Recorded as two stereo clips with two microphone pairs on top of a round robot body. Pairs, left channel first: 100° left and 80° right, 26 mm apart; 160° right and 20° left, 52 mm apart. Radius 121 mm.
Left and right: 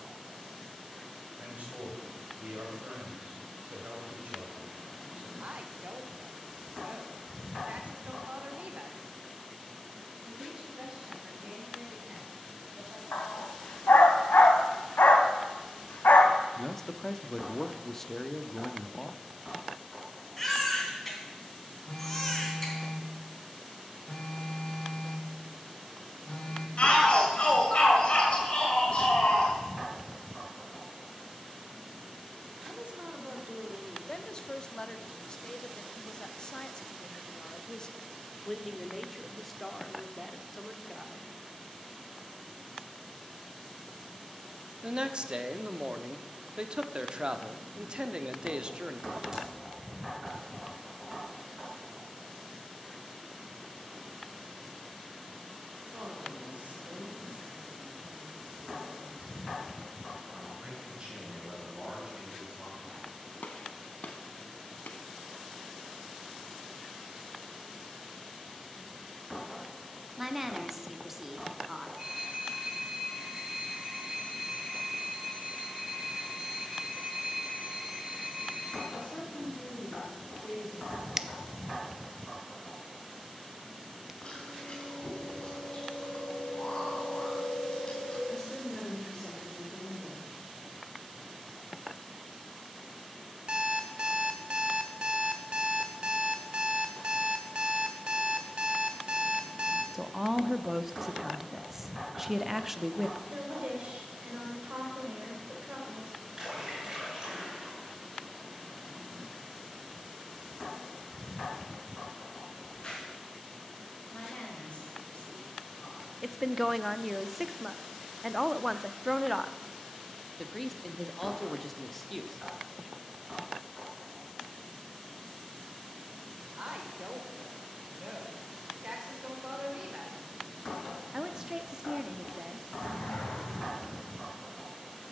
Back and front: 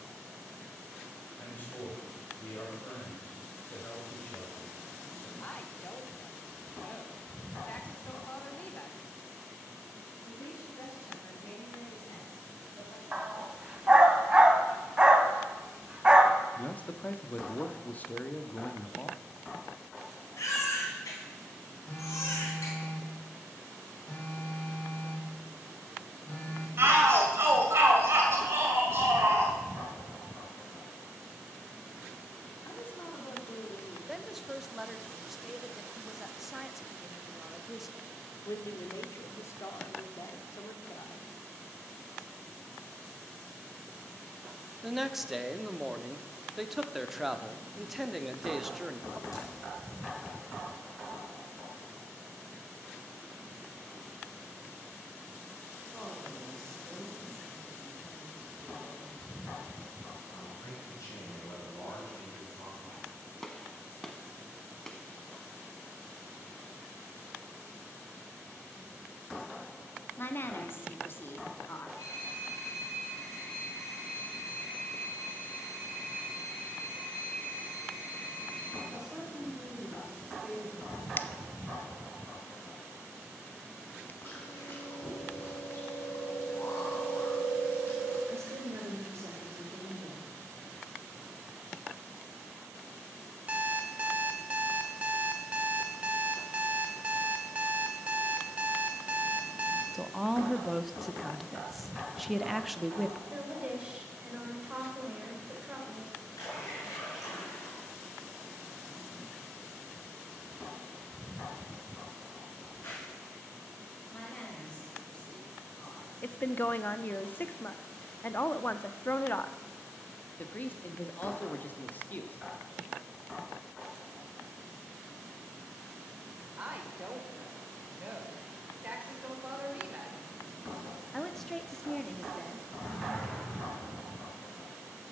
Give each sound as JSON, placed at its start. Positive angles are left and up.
{"t": 1.4, "sound": "a man speaking", "azimuth_deg": -105, "distance_m": 3.5}
{"t": 5.4, "sound": "a woman speaking", "azimuth_deg": -100, "distance_m": 1.2}
{"t": 10.2, "sound": "a woman speaking", "azimuth_deg": -140, "distance_m": 4.0}
{"t": 13.1, "sound": "a dog barking", "azimuth_deg": 95, "distance_m": 0.7}
{"t": 16.6, "sound": "a man speaking", "azimuth_deg": 165, "distance_m": 0.8}
{"t": 20.4, "sound": "a baby crying", "azimuth_deg": 180, "distance_m": 3.0}
{"t": 21.9, "sound": "a phone buzzing", "azimuth_deg": 145, "distance_m": 2.5}
{"t": 26.8, "sound": "a shout", "azimuth_deg": 50, "distance_m": 2.5}
{"t": 32.6, "sound": "a woman speaking", "azimuth_deg": -115, "distance_m": 1.8}
{"t": 34.1, "sound": "a woman speaking", "azimuth_deg": 80, "distance_m": 0.9}
{"t": 38.5, "sound": "a man speaking", "azimuth_deg": -175, "distance_m": 1.3}
{"t": 44.8, "sound": "a man speaking", "azimuth_deg": -50, "distance_m": 0.9}
{"t": 49.3, "sound": "a crack", "azimuth_deg": -150, "distance_m": 6.0}
{"t": 55.9, "sound": "a woman speaking", "azimuth_deg": -70, "distance_m": 2.5}
{"t": 60.3, "sound": "a man speaking", "azimuth_deg": -135, "distance_m": 6.0}
{"t": 63.4, "sound": "a gunshot", "azimuth_deg": 120, "distance_m": 0.9}
{"t": 70.2, "sound": "a woman speaking", "azimuth_deg": -150, "distance_m": 1.4}
{"t": 72.0, "sound": "a phone ringing", "azimuth_deg": -160, "distance_m": 3.5}
{"t": 78.9, "sound": "a woman speaking", "azimuth_deg": 120, "distance_m": 3.0}
{"t": 81.2, "sound": "a finger snap", "azimuth_deg": -135, "distance_m": 0.6}
{"t": 84.2, "sound": "chewing", "azimuth_deg": 155, "distance_m": 3.0}
{"t": 88.3, "sound": "a woman speaking", "azimuth_deg": 25, "distance_m": 2.5}
{"t": 93.5, "sound": "an alarm clock", "azimuth_deg": -35, "distance_m": 1.1}
{"t": 99.9, "sound": "a woman speaking", "azimuth_deg": -35, "distance_m": 0.7}
{"t": 103.3, "sound": "a woman speaking", "azimuth_deg": -45, "distance_m": 2.5}
{"t": 106.4, "sound": "a splash", "azimuth_deg": -145, "distance_m": 6.0}
{"t": 112.6, "sound": "a crack", "azimuth_deg": 160, "distance_m": 4.0}
{"t": 114.1, "sound": "a woman speaking", "azimuth_deg": 135, "distance_m": 3.5}
{"t": 116.2, "sound": "a woman speaking", "azimuth_deg": -150, "distance_m": 0.8}
{"t": 120.4, "sound": "a man speaking", "azimuth_deg": -175, "distance_m": 0.8}
{"t": 126.6, "sound": "a woman speaking", "azimuth_deg": -30, "distance_m": 2.0}
{"t": 131.1, "sound": "a woman speaking", "azimuth_deg": -65, "distance_m": 0.8}
{"t": 132.8, "sound": "a whoosh", "azimuth_deg": 120, "distance_m": 2.5}